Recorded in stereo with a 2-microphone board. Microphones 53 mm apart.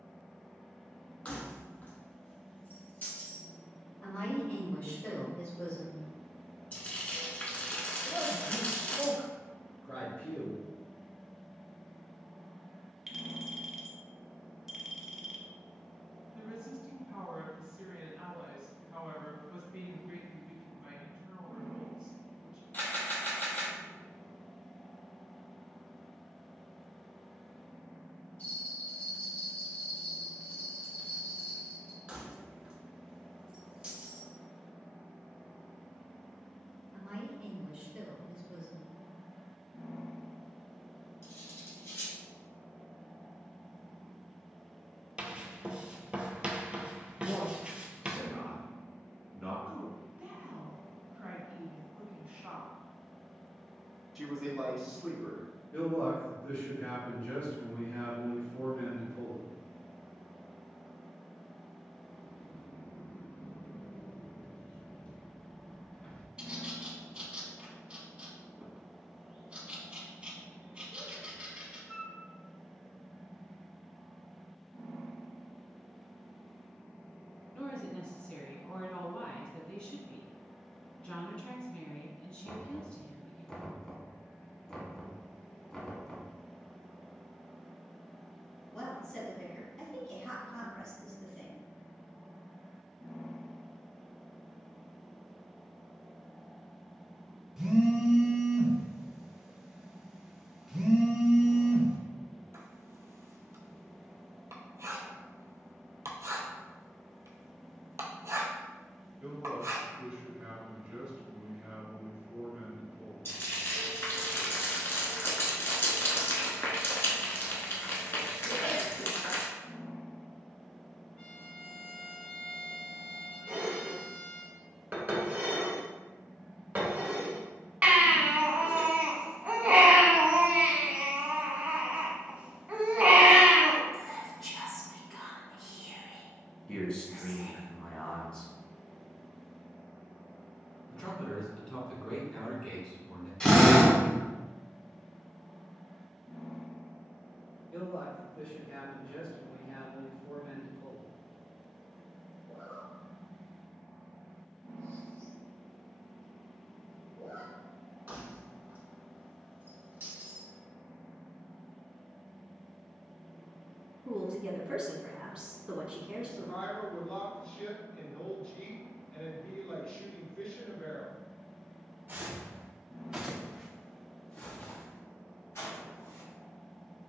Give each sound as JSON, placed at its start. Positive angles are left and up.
{"t": 1.2, "sound": "keys jangling", "side_deg": 30, "distance_m": 1.4}
{"t": 4.0, "sound": "a woman speaking", "side_deg": 30, "distance_m": 1.9}
{"t": 6.7, "sound": "frying", "side_deg": 30, "distance_m": 0.7}
{"t": 8.1, "sound": "a man speaking", "side_deg": 35, "distance_m": 1.4}
{"t": 13.1, "sound": "a clink", "side_deg": -5, "distance_m": 0.6}
{"t": 16.3, "sound": "a woman speaking", "side_deg": -15, "distance_m": 1.0}
{"t": 22.7, "sound": "a camera shutter", "side_deg": 35, "distance_m": 0.9}
{"t": 28.4, "sound": "a bell", "side_deg": 30, "distance_m": 1.2}
{"t": 32.1, "sound": "keys jangling", "side_deg": -20, "distance_m": 1.4}
{"t": 36.9, "sound": "a woman speaking", "side_deg": -20, "distance_m": 1.4}
{"t": 41.2, "sound": "cutlery clinking", "side_deg": 60, "distance_m": 1.1}
{"t": 45.2, "sound": "writing", "side_deg": -20, "distance_m": 0.6}
{"t": 47.2, "sound": "a man speaking", "side_deg": 5, "distance_m": 1.8}
{"t": 49.6, "sound": "a woman speaking", "side_deg": -30, "distance_m": 1.2}
{"t": 54.1, "sound": "a man speaking", "side_deg": 0, "distance_m": 1.1}
{"t": 55.7, "sound": "a man speaking", "side_deg": 30, "distance_m": 1.4}
{"t": 62.1, "sound": "a sliding door", "side_deg": 25, "distance_m": 0.6}
{"t": 66.4, "sound": "a bird", "side_deg": -20, "distance_m": 1.2}
{"t": 71.9, "sound": "a flute", "side_deg": -5, "distance_m": 0.7}
{"t": 77.5, "sound": "a woman speaking", "side_deg": 20, "distance_m": 1.4}
{"t": 82.5, "sound": "knocking", "side_deg": 15, "distance_m": 0.9}
{"t": 88.7, "sound": "a woman speaking", "side_deg": 15, "distance_m": 1.4}
{"t": 97.6, "sound": "a phone buzzing", "side_deg": -10, "distance_m": 0.8}
{"t": 102.5, "sound": "writing", "side_deg": -70, "distance_m": 0.7}
{"t": 109.2, "sound": "a man speaking", "side_deg": -25, "distance_m": 1.3}
{"t": 113.2, "sound": "frying", "side_deg": 50, "distance_m": 0.8}
{"t": 118.5, "sound": "a sneeze", "side_deg": 30, "distance_m": 1.1}
{"t": 121.2, "sound": "a violin", "side_deg": 25, "distance_m": 1.6}
{"t": 123.5, "sound": "dishes clattering", "side_deg": -35, "distance_m": 1.0}
{"t": 127.8, "sound": "a baby crying", "side_deg": -30, "distance_m": 0.7}
{"t": 133.9, "sound": "whispering", "side_deg": 0, "distance_m": 1.1}
{"t": 136.7, "sound": "a man speaking", "side_deg": 20, "distance_m": 1.0}
{"t": 140.9, "sound": "a man speaking", "side_deg": 15, "distance_m": 1.5}
{"t": 143.4, "sound": "a drill", "side_deg": 20, "distance_m": 1.3}
{"t": 147.7, "sound": "a man speaking", "side_deg": 25, "distance_m": 1.2}
{"t": 152.5, "sound": "a zipper", "side_deg": 25, "distance_m": 1.8}
{"t": 158.1, "sound": "keys jangling", "side_deg": -45, "distance_m": 1.5}
{"t": 164.1, "sound": "a woman speaking", "side_deg": -20, "distance_m": 1.3}
{"t": 166.2, "sound": "a woman speaking", "side_deg": 15, "distance_m": 1.4}
{"t": 172.1, "sound": "footsteps", "side_deg": -40, "distance_m": 1.3}